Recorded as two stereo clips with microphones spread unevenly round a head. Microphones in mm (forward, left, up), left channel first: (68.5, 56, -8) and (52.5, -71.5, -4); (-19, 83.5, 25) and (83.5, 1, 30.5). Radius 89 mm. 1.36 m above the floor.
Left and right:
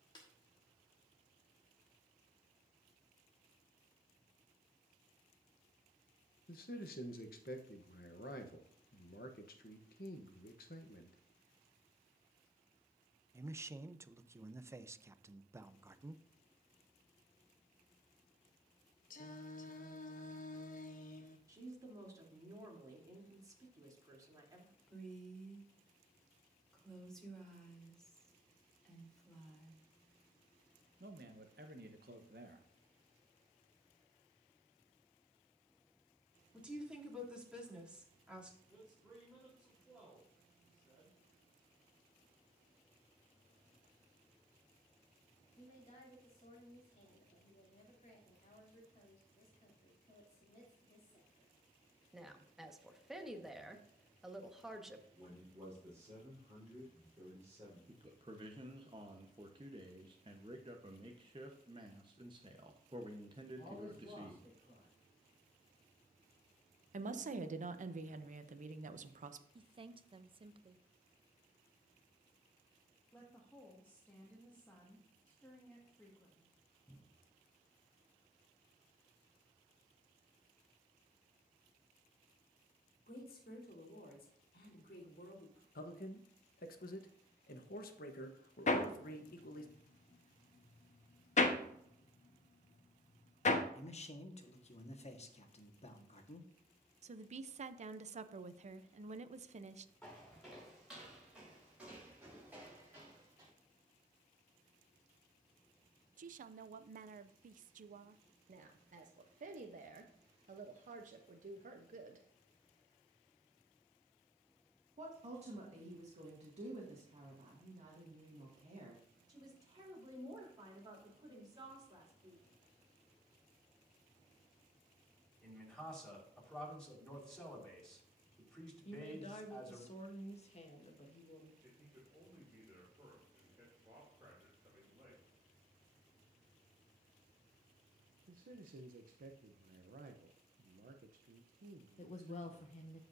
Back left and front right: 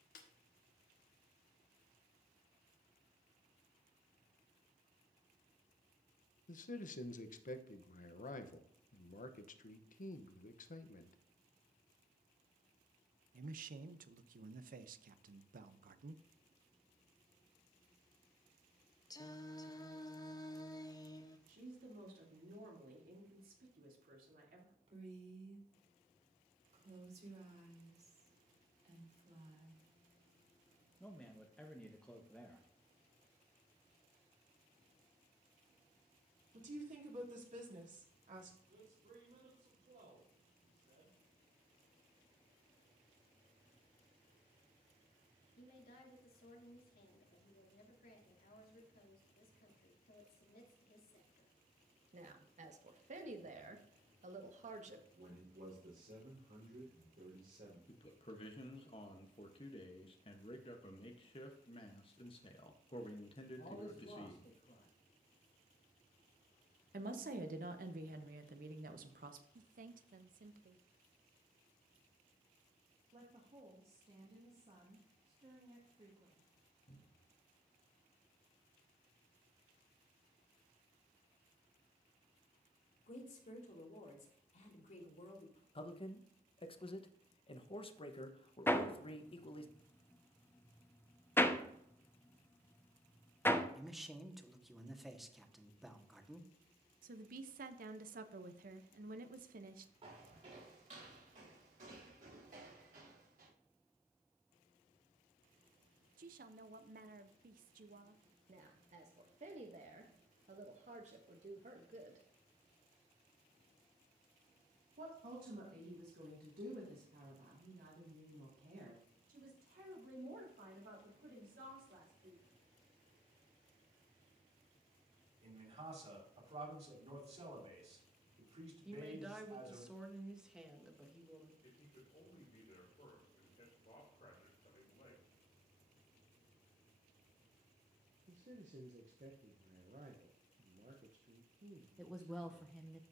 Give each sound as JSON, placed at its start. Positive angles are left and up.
{"t": 0.1, "sound": "a snare drum", "azimuth_deg": 145, "distance_m": 1.3}
{"t": 6.5, "sound": "a man speaking", "azimuth_deg": 120, "distance_m": 0.9}
{"t": 13.3, "sound": "a man speaking", "azimuth_deg": -25, "distance_m": 0.7}
{"t": 19.1, "sound": "singing", "azimuth_deg": 80, "distance_m": 0.9}
{"t": 21.5, "sound": "a woman speaking", "azimuth_deg": -35, "distance_m": 3.5}
{"t": 24.9, "sound": "a woman speaking", "azimuth_deg": -5, "distance_m": 4.5}
{"t": 31.0, "sound": "a man speaking", "azimuth_deg": -135, "distance_m": 1.0}
{"t": 36.5, "sound": "a woman speaking", "azimuth_deg": -15, "distance_m": 3.0}
{"t": 38.7, "sound": "a man speaking", "azimuth_deg": -15, "distance_m": 4.0}
{"t": 45.6, "sound": "a woman speaking", "azimuth_deg": 145, "distance_m": 2.5}
{"t": 52.1, "sound": "a woman speaking", "azimuth_deg": -10, "distance_m": 1.5}
{"t": 55.1, "sound": "a man speaking", "azimuth_deg": -30, "distance_m": 4.0}
{"t": 57.9, "sound": "a man speaking", "azimuth_deg": -165, "distance_m": 1.0}
{"t": 63.6, "sound": "a man speaking", "azimuth_deg": 165, "distance_m": 4.0}
{"t": 66.9, "sound": "a woman speaking", "azimuth_deg": -75, "distance_m": 1.0}
{"t": 69.5, "sound": "a woman speaking", "azimuth_deg": -50, "distance_m": 0.7}
{"t": 73.1, "sound": "a woman speaking", "azimuth_deg": 5, "distance_m": 1.9}
{"t": 76.9, "sound": "a cupboard door", "azimuth_deg": 165, "distance_m": 2.5}
{"t": 83.1, "sound": "a woman speaking", "azimuth_deg": 120, "distance_m": 3.0}
{"t": 85.8, "sound": "a man speaking", "azimuth_deg": 95, "distance_m": 1.2}
{"t": 88.7, "sound": "hammering", "azimuth_deg": 70, "distance_m": 1.1}
{"t": 93.7, "sound": "a man speaking", "azimuth_deg": 50, "distance_m": 1.5}
{"t": 97.0, "sound": "a woman speaking", "azimuth_deg": -65, "distance_m": 0.7}
{"t": 100.0, "sound": "footsteps", "azimuth_deg": 0, "distance_m": 5.5}
{"t": 106.2, "sound": "a woman speaking", "azimuth_deg": -75, "distance_m": 0.5}
{"t": 108.5, "sound": "a woman speaking", "azimuth_deg": -80, "distance_m": 0.9}
{"t": 115.0, "sound": "a woman speaking", "azimuth_deg": -60, "distance_m": 2.0}
{"t": 119.3, "sound": "a woman speaking", "azimuth_deg": -40, "distance_m": 4.5}
{"t": 125.4, "sound": "a man speaking", "azimuth_deg": 0, "distance_m": 5.0}
{"t": 128.8, "sound": "a woman speaking", "azimuth_deg": 45, "distance_m": 1.6}
{"t": 131.6, "sound": "a man speaking", "azimuth_deg": -175, "distance_m": 2.5}
{"t": 138.3, "sound": "a man speaking", "azimuth_deg": -85, "distance_m": 0.8}
{"t": 142.0, "sound": "a woman speaking", "azimuth_deg": 50, "distance_m": 0.8}